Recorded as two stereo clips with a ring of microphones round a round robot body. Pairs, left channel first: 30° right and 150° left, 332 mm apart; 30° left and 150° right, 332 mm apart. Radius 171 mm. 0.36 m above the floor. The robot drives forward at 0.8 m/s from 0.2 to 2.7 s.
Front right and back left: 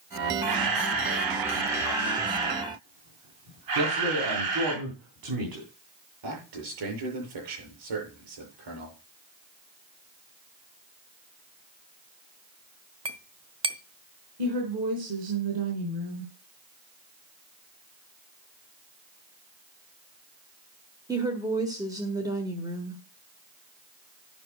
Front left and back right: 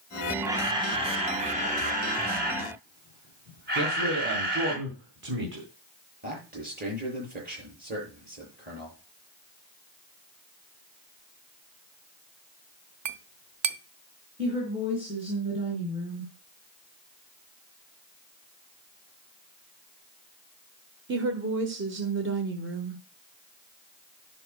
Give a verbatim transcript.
Yesterday I'm Jordan to meet you. Fact is stranger than fiction, certainly, said the Colonel. He heard voices in the dining room. He heard voices in the dining room.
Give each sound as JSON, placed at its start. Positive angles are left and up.
{"t": 0.5, "sound": "a camera shutter", "azimuth_deg": 130, "distance_m": 2.5}
{"t": 3.8, "sound": "a man speaking", "azimuth_deg": 155, "distance_m": 4.0}
{"t": 6.2, "sound": "a man speaking", "azimuth_deg": 145, "distance_m": 8.0}
{"t": 13.1, "sound": "a clink", "azimuth_deg": -140, "distance_m": 1.0}
{"t": 14.4, "sound": "a woman speaking", "azimuth_deg": 140, "distance_m": 3.5}
{"t": 21.1, "sound": "a woman speaking", "azimuth_deg": -140, "distance_m": 1.6}